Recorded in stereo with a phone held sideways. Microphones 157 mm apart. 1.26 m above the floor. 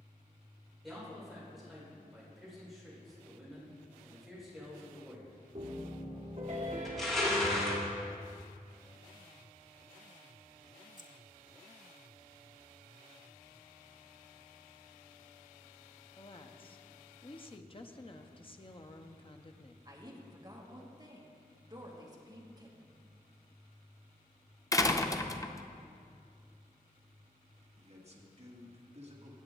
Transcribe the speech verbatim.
The awful effect was heightened by piercing shrieks of the women and the fierce yells of the warriors. Alas, we see just enough to seal our own condemnation. I even forgot one thing. Dorothy's being kidnapped. He had subdued physical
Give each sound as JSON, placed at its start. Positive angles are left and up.
{"t": 0.8, "sound": "a man speaking", "side_deg": 0, "distance_m": 4.0}
{"t": 5.5, "sound": "a piano", "side_deg": -50, "distance_m": 1.4}
{"t": 6.8, "sound": "crushing", "side_deg": 0, "distance_m": 2.0}
{"t": 11.0, "sound": "keys jangling", "side_deg": -55, "distance_m": 0.6}
{"t": 16.2, "sound": "a woman speaking", "side_deg": 35, "distance_m": 0.6}
{"t": 19.9, "sound": "a woman speaking", "side_deg": -25, "distance_m": 1.7}
{"t": 24.7, "sound": "a door slam", "side_deg": 20, "distance_m": 0.5}
{"t": 27.8, "sound": "a man speaking", "side_deg": -45, "distance_m": 1.8}